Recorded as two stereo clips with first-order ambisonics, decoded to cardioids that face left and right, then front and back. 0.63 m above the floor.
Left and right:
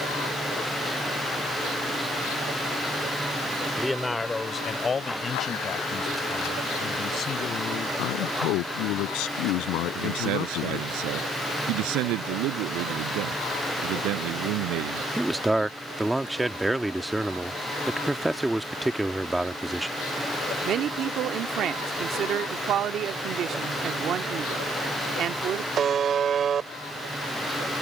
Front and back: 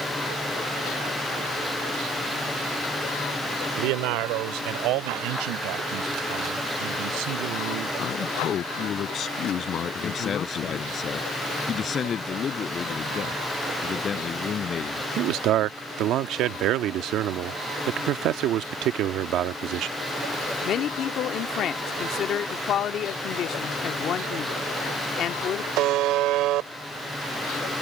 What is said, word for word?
Leonardo's and all the ancient doctrines of God. You can see the I hope you will excuse my insanity, I said. He descended deliberately to the depth, evidently ruminating. It was dark, the long shed barely discernible, but the professor was particular about her position. Many people in France consider equality of conditions as one evil, and for the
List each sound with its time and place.
3.8 s a man speaking: straight behind; by 7.9 s 150° left
8.0 s a man speaking: 60° left
9.9 s a man speaking: 65° right
15.2 s a man speaking: 170° right
20.6 s a man speaking: 50° right
25.8 s a buzzer: 145° right